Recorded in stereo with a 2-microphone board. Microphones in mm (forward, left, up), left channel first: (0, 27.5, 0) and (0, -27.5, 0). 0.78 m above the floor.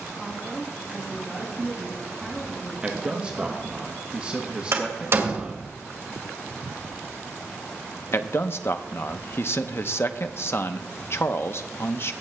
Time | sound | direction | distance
0.2 | a woman speaking | centre (ahead or behind) | 5 m
2.8 | a man speaking | 20° right (ahead or behind) | 1.3 m
4.7 | a door slam | 55° right (ahead or behind) | 2 m
8.1 | a man speaking | 50° left (ahead or behind) | 0.7 m